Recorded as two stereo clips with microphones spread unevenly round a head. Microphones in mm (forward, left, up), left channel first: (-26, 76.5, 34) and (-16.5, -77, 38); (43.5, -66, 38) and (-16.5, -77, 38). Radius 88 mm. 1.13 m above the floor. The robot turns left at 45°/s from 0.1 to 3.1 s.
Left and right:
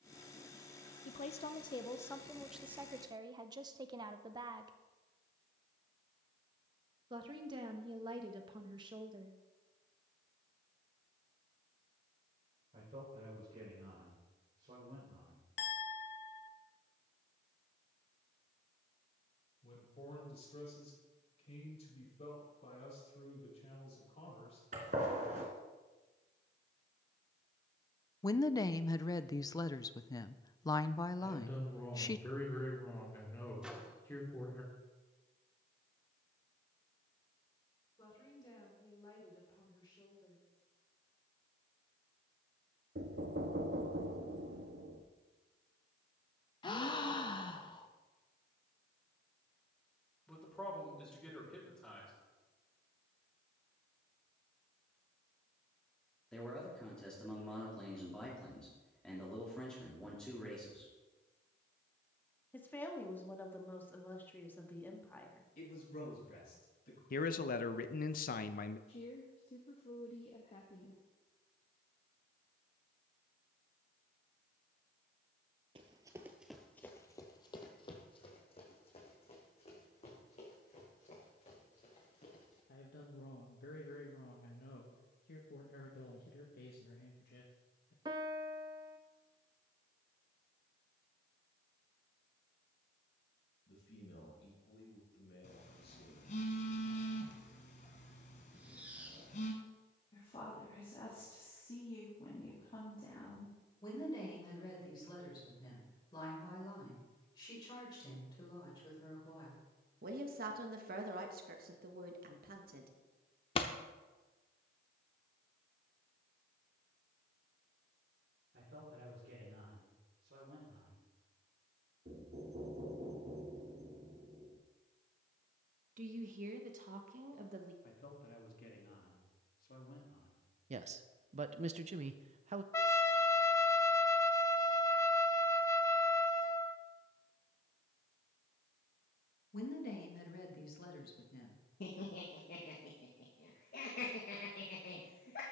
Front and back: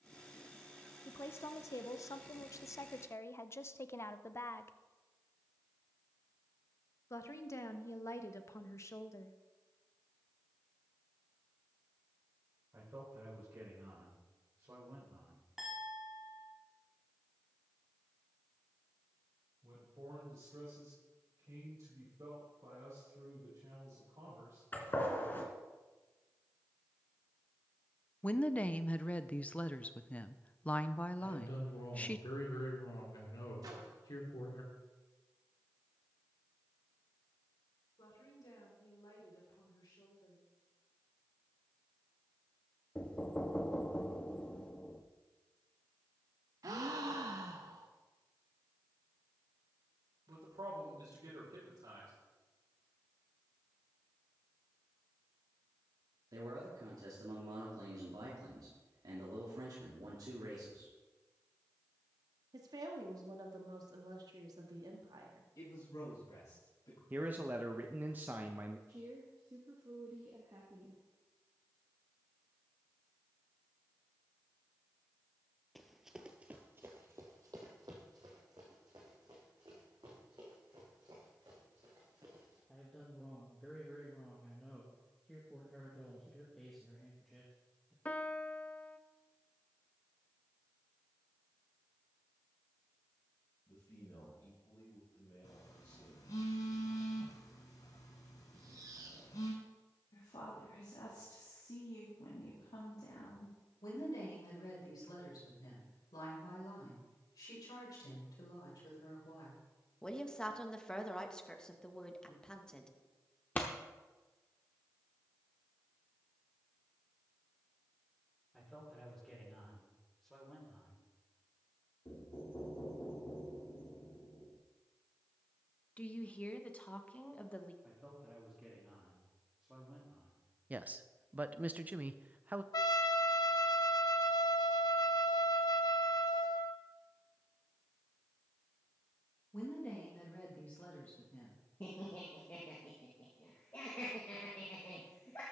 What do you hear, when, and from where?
1.1 s a woman speaking: 65° left, 0.8 m; by 4.8 s 25° right, 0.8 m
7.1 s a woman speaking: 25° right, 1.2 m
12.7 s a man speaking: 125° right, 4 m
15.6 s a clink: 105° left, 1.6 m
19.6 s a man speaking: 140° left, 6.5 m
24.7 s a gunshot: 40° right, 2.5 m
28.2 s a woman speaking: 55° left, 0.5 m
31.2 s a man speaking: 20° left, 3.5 m
33.6 s a microwave: 170° right, 2 m
38.0 s a woman speaking: 30° left, 4.5 m
43.0 s knocking: 60° right, 1.1 m
46.6 s a gasp: 150° left, 1.1 m
50.3 s a man speaking: 175° left, 4.5 m
56.3 s a man speaking: straight behind, 2.5 m
62.5 s a woman speaking: 170° left, 1.7 m
65.5 s a man speaking: 60° left, 7 m
67.1 s a man speaking: 120° left, 0.7 m
68.9 s a woman speaking: 140° left, 1.5 m
75.8 s running footsteps: 75° right, 1.3 m; by 82.6 s 140° left, 7 m
82.7 s a man speaking: 100° left, 1.6 m
88.0 s a piano: 40° right, 0.6 m
93.7 s a man speaking: 70° left, 5 m
95.4 s a phone buzzing: 55° left, 1.6 m
98.5 s a squeak: 165° right, 2.5 m
100.1 s a woman speaking: 35° left, 2.5 m
103.8 s a woman speaking: 30° left, 5 m
110.0 s a woman speaking: 65° right, 1.9 m
113.5 s a pop: 65° left, 0.8 m
118.5 s a man speaking: 70° right, 4.5 m
122.0 s knocking: 40° right, 2.5 m
126.0 s a woman speaking: 55° right, 1.6 m
127.8 s a man speaking: 110° left, 3 m
130.7 s a man speaking: 115° right, 0.6 m
132.7 s a trumpet: 20° left, 0.6 m
139.5 s a woman speaking: 80° left, 1.9 m
141.8 s laughter: 75° left, 1.6 m